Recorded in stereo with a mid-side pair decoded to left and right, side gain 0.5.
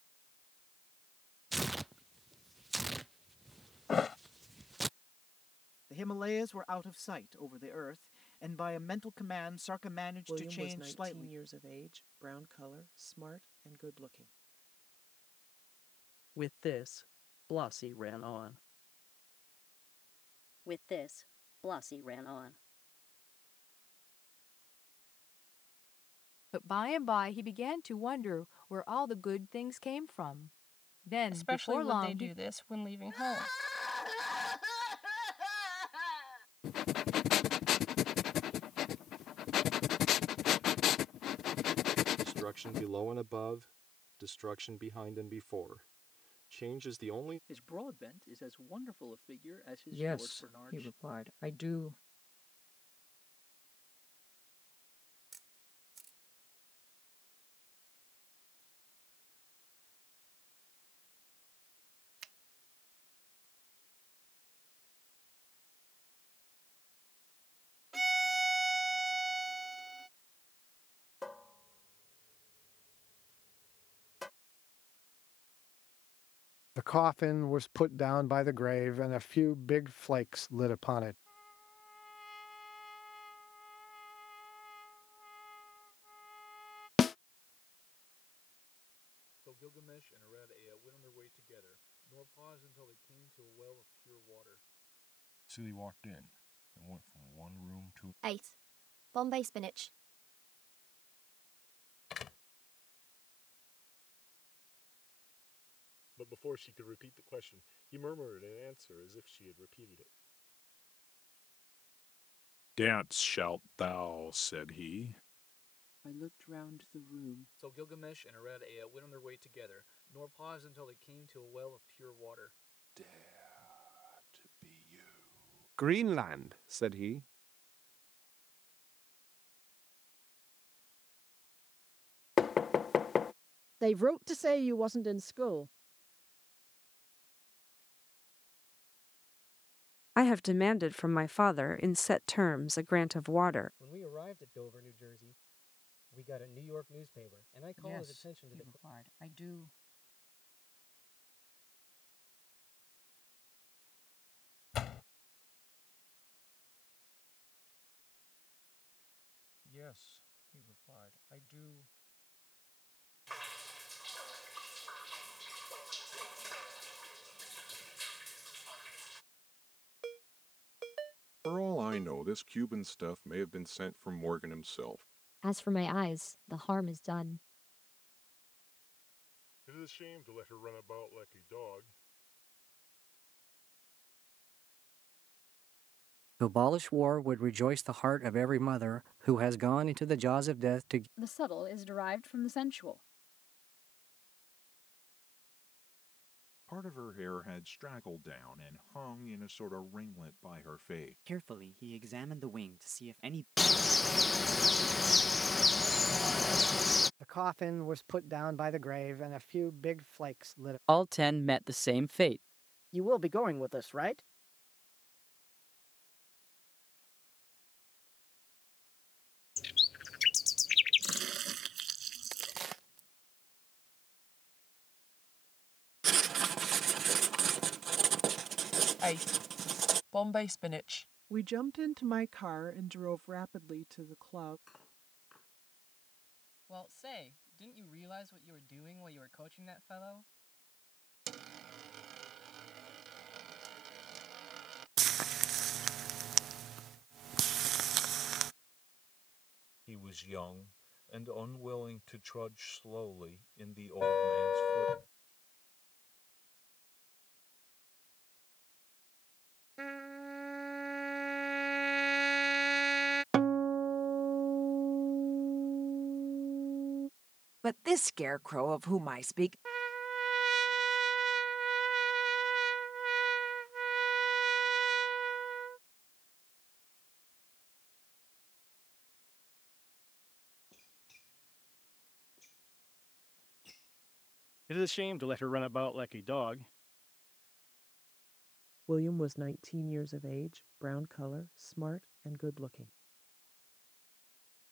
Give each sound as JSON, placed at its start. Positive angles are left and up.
{"t": 1.5, "sound": "tearing paper", "azimuth_deg": -15}
{"t": 3.9, "sound": "a thud", "azimuth_deg": 35}
{"t": 5.9, "sound": "a man speaking", "azimuth_deg": 25}
{"t": 10.3, "sound": "a woman speaking", "azimuth_deg": -30}
{"t": 16.4, "sound": "a woman speaking", "azimuth_deg": 65}
{"t": 20.7, "sound": "a woman speaking", "azimuth_deg": 45}
{"t": 26.5, "sound": "a woman speaking", "azimuth_deg": 50}
{"t": 31.3, "sound": "a woman speaking", "azimuth_deg": 5}
{"t": 33.1, "sound": "crying", "azimuth_deg": 15}
{"t": 36.6, "sound": "breathing", "azimuth_deg": 60}
{"t": 42.2, "sound": "a man speaking", "azimuth_deg": -40}
{"t": 47.5, "sound": "a man speaking", "azimuth_deg": 15}
{"t": 49.9, "sound": "a woman speaking", "azimuth_deg": 20}
{"t": 55.3, "sound": "a camera shutter", "azimuth_deg": -35}
{"t": 62.2, "sound": "a finger snap", "azimuth_deg": -65}
{"t": 67.9, "sound": "a violin", "azimuth_deg": -20}
{"t": 71.2, "sound": "a cupboard door", "azimuth_deg": 10}
{"t": 76.8, "sound": "a man speaking", "azimuth_deg": 60}
{"t": 81.3, "sound": "a trumpet", "azimuth_deg": 10}
{"t": 87.0, "sound": "a snare drum", "azimuth_deg": 35}
{"t": 89.4, "sound": "a man speaking", "azimuth_deg": 55}
{"t": 95.5, "sound": "a man speaking", "azimuth_deg": 10}
{"t": 98.2, "sound": "a woman speaking", "azimuth_deg": -70}
{"t": 102.1, "sound": "a door slam", "azimuth_deg": 45}
{"t": 106.2, "sound": "a man speaking", "azimuth_deg": 35}
{"t": 112.8, "sound": "a man speaking", "azimuth_deg": 45}
{"t": 116.0, "sound": "a woman speaking", "azimuth_deg": 45}
{"t": 117.6, "sound": "a man speaking", "azimuth_deg": 35}
{"t": 123.0, "sound": "whispering", "azimuth_deg": -50}
{"t": 125.8, "sound": "a man speaking", "azimuth_deg": -55}
{"t": 132.4, "sound": "knocking", "azimuth_deg": 40}
{"t": 133.8, "sound": "a woman speaking", "azimuth_deg": -20}
{"t": 140.2, "sound": "a woman speaking", "azimuth_deg": 15}
{"t": 143.8, "sound": "a man speaking", "azimuth_deg": 35}
{"t": 147.8, "sound": "a woman speaking", "azimuth_deg": 15}
{"t": 154.7, "sound": "a door slam", "azimuth_deg": 55}
{"t": 159.7, "sound": "a woman speaking", "azimuth_deg": 35}
{"t": 163.3, "sound": "dripping", "azimuth_deg": -15}
{"t": 170.0, "sound": "a ringtone", "azimuth_deg": -45}
{"t": 171.4, "sound": "a man speaking", "azimuth_deg": -25}
{"t": 175.4, "sound": "a woman speaking", "azimuth_deg": 10}
{"t": 179.7, "sound": "a man speaking", "azimuth_deg": 60}
{"t": 186.4, "sound": "a man speaking", "azimuth_deg": -60}
{"t": 191.2, "sound": "a woman speaking", "azimuth_deg": 65}
{"t": 196.7, "sound": "a man speaking", "azimuth_deg": 20}
{"t": 201.3, "sound": "a man speaking", "azimuth_deg": -45}
{"t": 203.6, "sound": "a bird", "azimuth_deg": 20}
{"t": 207.2, "sound": "a man speaking", "azimuth_deg": -60}
{"t": 210.9, "sound": "a man speaking", "azimuth_deg": -15}
{"t": 212.9, "sound": "a man speaking", "azimuth_deg": 0}
{"t": 219.6, "sound": "a bird", "azimuth_deg": 45}
{"t": 221.0, "sound": "a crack", "azimuth_deg": -55}
{"t": 222.3, "sound": "a crack", "azimuth_deg": -45}
{"t": 226.0, "sound": "writing", "azimuth_deg": -50}
{"t": 229.0, "sound": "a woman speaking", "azimuth_deg": 20}
{"t": 231.3, "sound": "a woman speaking", "azimuth_deg": -60}
{"t": 234.7, "sound": "cutlery clinking", "azimuth_deg": 15}
{"t": 236.7, "sound": "a man speaking", "azimuth_deg": 20}
{"t": 241.3, "sound": "a dropped coin", "azimuth_deg": -60}
{"t": 245.0, "sound": "frying", "azimuth_deg": -65}
{"t": 249.9, "sound": "a man speaking", "azimuth_deg": 20}
{"t": 254.0, "sound": "a car horn", "azimuth_deg": 40}
{"t": 259.8, "sound": "a trumpet", "azimuth_deg": -25}
{"t": 263.3, "sound": "a guitar", "azimuth_deg": -45}
{"t": 267.6, "sound": "a woman speaking", "azimuth_deg": -25}
{"t": 269.6, "sound": "a trumpet", "azimuth_deg": -45}
{"t": 280.7, "sound": "a squeak", "azimuth_deg": 15}
{"t": 284.7, "sound": "a man speaking", "azimuth_deg": 5}
{"t": 288.9, "sound": "a woman speaking", "azimuth_deg": -5}